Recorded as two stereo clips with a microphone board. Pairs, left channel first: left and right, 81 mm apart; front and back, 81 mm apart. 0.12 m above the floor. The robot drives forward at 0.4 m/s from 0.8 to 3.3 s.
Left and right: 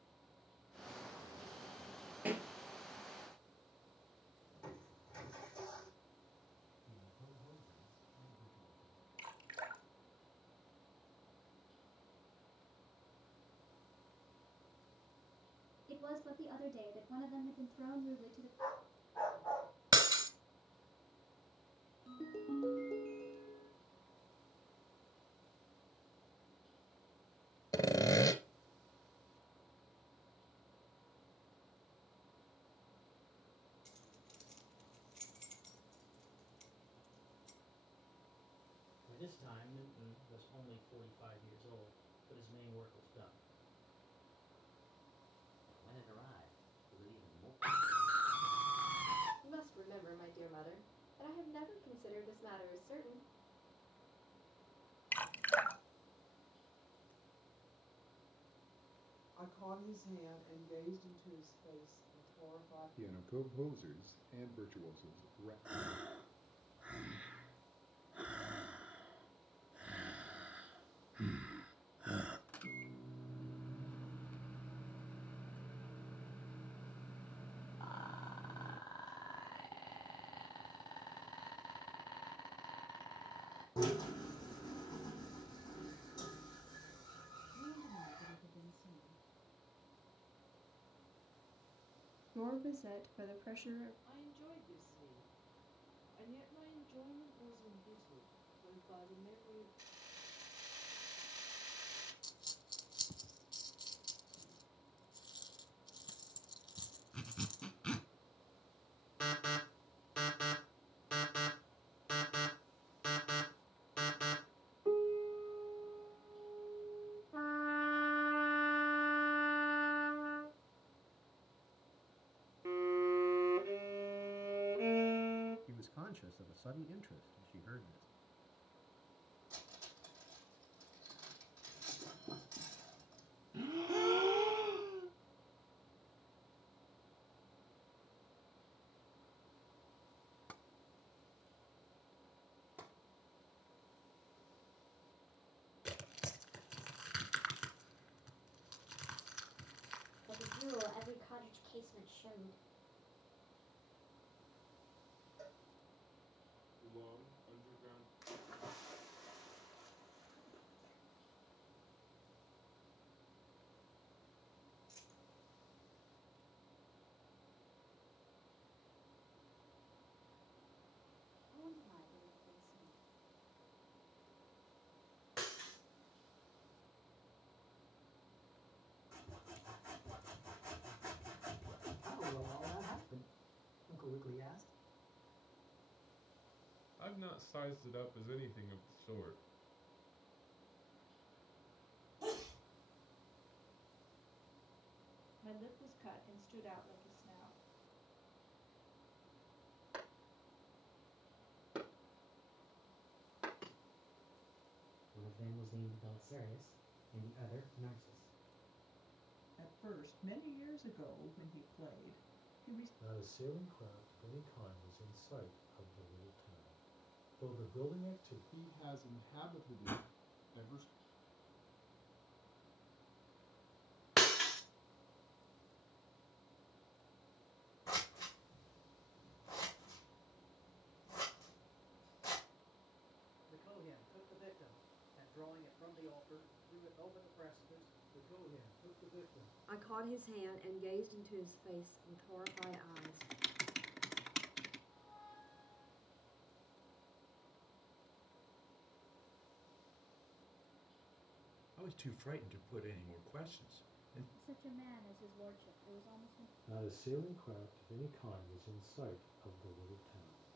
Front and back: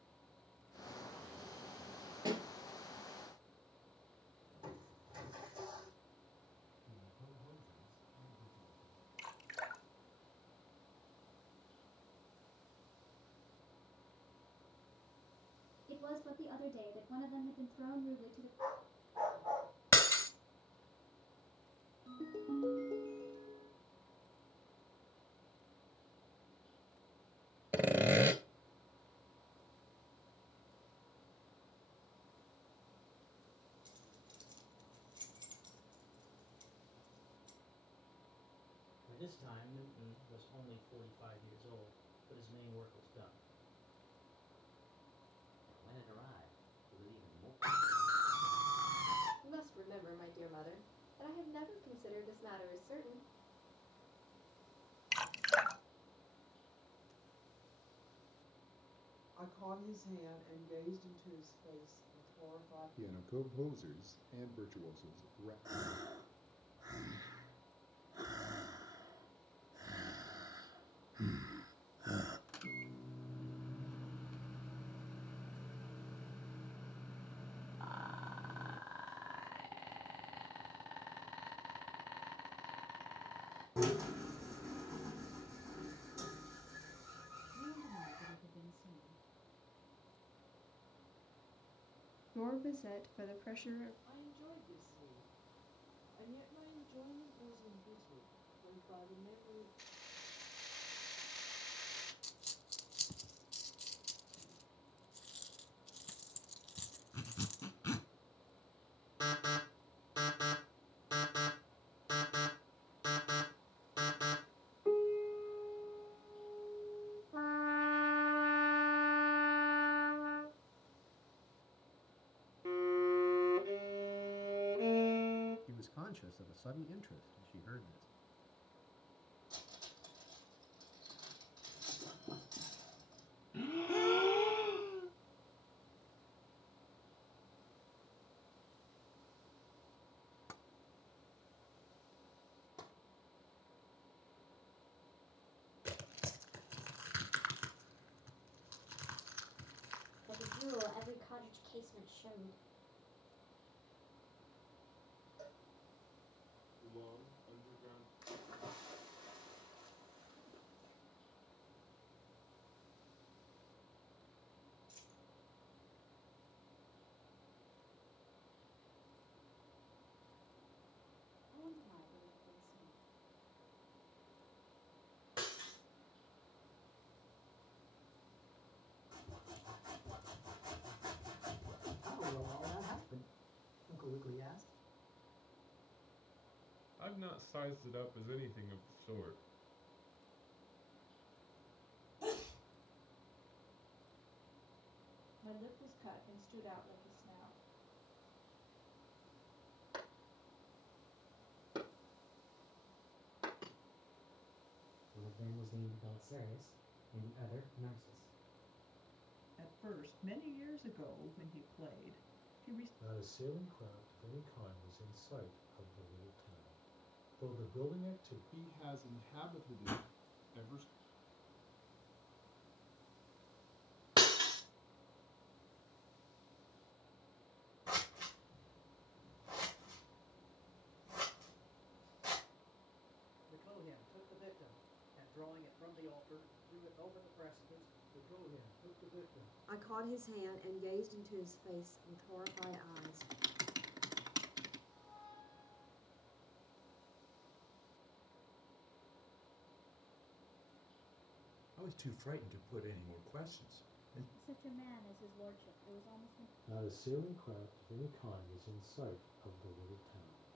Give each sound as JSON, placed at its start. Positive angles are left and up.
{"t": 2.2, "sound": "a pop", "azimuth_deg": -160, "distance_m": 1.2}
{"t": 4.5, "sound": "crushing", "azimuth_deg": 165, "distance_m": 7.0}
{"t": 6.9, "sound": "a man speaking", "azimuth_deg": 165, "distance_m": 7.5}
{"t": 9.2, "sound": "dripping", "azimuth_deg": -95, "distance_m": 1.7}
{"t": 15.9, "sound": "a woman speaking", "azimuth_deg": -135, "distance_m": 4.5}
{"t": 18.6, "sound": "a dog barking", "azimuth_deg": 155, "distance_m": 6.0}
{"t": 19.9, "sound": "breaking glass", "azimuth_deg": -65, "distance_m": 1.7}
{"t": 22.1, "sound": "a ringtone", "azimuth_deg": 170, "distance_m": 3.0}
{"t": 27.7, "sound": "sawing", "azimuth_deg": 120, "distance_m": 0.9}
{"t": 33.9, "sound": "keys jangling", "azimuth_deg": 170, "distance_m": 2.0}
{"t": 39.1, "sound": "a man speaking", "azimuth_deg": 155, "distance_m": 3.5}
{"t": 45.7, "sound": "a man speaking", "azimuth_deg": 170, "distance_m": 4.0}
{"t": 47.6, "sound": "a scream", "azimuth_deg": -150, "distance_m": 2.0}
{"t": 49.4, "sound": "a woman speaking", "azimuth_deg": 160, "distance_m": 5.0}
{"t": 55.1, "sound": "dripping", "azimuth_deg": 80, "distance_m": 0.6}
{"t": 59.4, "sound": "a woman speaking", "azimuth_deg": 145, "distance_m": 5.0}
{"t": 63.0, "sound": "a man speaking", "azimuth_deg": -150, "distance_m": 2.0}
{"t": 65.7, "sound": "a gasp", "azimuth_deg": -160, "distance_m": 0.6}
{"t": 72.5, "sound": "a microwave", "azimuth_deg": 65, "distance_m": 1.0}
{"t": 77.8, "sound": "a rattle", "azimuth_deg": 130, "distance_m": 3.5}
{"t": 83.8, "sound": "a drill", "azimuth_deg": 125, "distance_m": 4.0}
{"t": 87.5, "sound": "a woman speaking", "azimuth_deg": 115, "distance_m": 3.0}
{"t": 92.3, "sound": "a woman speaking", "azimuth_deg": -75, "distance_m": 1.7}
{"t": 94.0, "sound": "a woman speaking", "azimuth_deg": 170, "distance_m": 4.0}
{"t": 99.8, "sound": "keys jangling", "azimuth_deg": -85, "distance_m": 1.6}
{"t": 102.2, "sound": "a dropped coin", "azimuth_deg": 80, "distance_m": 0.6}
{"t": 107.1, "sound": "a zipper", "azimuth_deg": 15, "distance_m": 0.6}
{"t": 109.2, "sound": "an alarm", "azimuth_deg": 165, "distance_m": 4.5}
{"t": 114.8, "sound": "a piano", "azimuth_deg": -110, "distance_m": 1.3}
{"t": 117.3, "sound": "a trumpet", "azimuth_deg": 170, "distance_m": 2.0}
{"t": 122.7, "sound": "a violin", "azimuth_deg": -140, "distance_m": 0.9}
{"t": 125.7, "sound": "a man speaking", "azimuth_deg": -70, "distance_m": 1.1}
{"t": 129.5, "sound": "cutlery clinking", "azimuth_deg": -145, "distance_m": 3.5}
{"t": 133.5, "sound": "a gasp", "azimuth_deg": -65, "distance_m": 1.6}
{"t": 140.5, "sound": "tapping", "azimuth_deg": 35, "distance_m": 0.6}
{"t": 142.8, "sound": "tapping", "azimuth_deg": -155, "distance_m": 3.0}
{"t": 145.8, "sound": "tearing paper", "azimuth_deg": -170, "distance_m": 1.6}
{"t": 150.3, "sound": "a woman speaking", "azimuth_deg": 165, "distance_m": 4.0}
{"t": 155.4, "sound": "a cowbell", "azimuth_deg": -145, "distance_m": 5.0}
{"t": 156.8, "sound": "a man speaking", "azimuth_deg": -140, "distance_m": 3.0}
{"t": 158.2, "sound": "a splash", "azimuth_deg": 180, "distance_m": 3.0}
{"t": 164.9, "sound": "a dropped coin", "azimuth_deg": 170, "distance_m": 3.5}
{"t": 171.5, "sound": "a woman speaking", "azimuth_deg": -145, "distance_m": 5.0}
{"t": 175.4, "sound": "breaking glass", "azimuth_deg": 170, "distance_m": 5.0}
{"t": 179.1, "sound": "sawing", "azimuth_deg": -145, "distance_m": 4.0}
{"t": 182.0, "sound": "a man speaking", "azimuth_deg": 170, "distance_m": 7.5}
{"t": 187.0, "sound": "a man speaking", "azimuth_deg": 135, "distance_m": 1.5}
{"t": 192.2, "sound": "a sneeze", "azimuth_deg": -130, "distance_m": 3.5}
{"t": 195.4, "sound": "a woman speaking", "azimuth_deg": 175, "distance_m": 3.0}
{"t": 199.9, "sound": "a clap", "azimuth_deg": -165, "distance_m": 4.5}
{"t": 203.6, "sound": "breaking glass", "azimuth_deg": 165, "distance_m": 6.5}
{"t": 205.1, "sound": "a man speaking", "azimuth_deg": 160, "distance_m": 2.5}
{"t": 209.6, "sound": "a woman speaking", "azimuth_deg": 125, "distance_m": 2.5}
{"t": 213.0, "sound": "a man speaking", "azimuth_deg": 155, "distance_m": 4.0}
{"t": 218.5, "sound": "a man speaking", "azimuth_deg": 120, "distance_m": 3.5}
{"t": 219.8, "sound": "a whoosh", "azimuth_deg": 50, "distance_m": 0.6}
{"t": 224.2, "sound": "breaking glass", "azimuth_deg": 175, "distance_m": 1.5}
{"t": 227.9, "sound": "scissors", "azimuth_deg": 140, "distance_m": 4.0}
{"t": 233.5, "sound": "a man speaking", "azimuth_deg": 160, "distance_m": 6.5}
{"t": 238.1, "sound": "a man speaking", "azimuth_deg": 160, "distance_m": 2.5}
{"t": 239.7, "sound": "a woman speaking", "azimuth_deg": -155, "distance_m": 1.3}
{"t": 242.5, "sound": "writing", "azimuth_deg": 175, "distance_m": 0.6}
{"t": 244.9, "sound": "a squeak", "azimuth_deg": 160, "distance_m": 3.5}
{"t": 251.8, "sound": "a man speaking", "azimuth_deg": -165, "distance_m": 2.0}
{"t": 254.3, "sound": "a woman speaking", "azimuth_deg": -55, "distance_m": 2.0}
{"t": 256.7, "sound": "a man speaking", "azimuth_deg": -170, "distance_m": 2.5}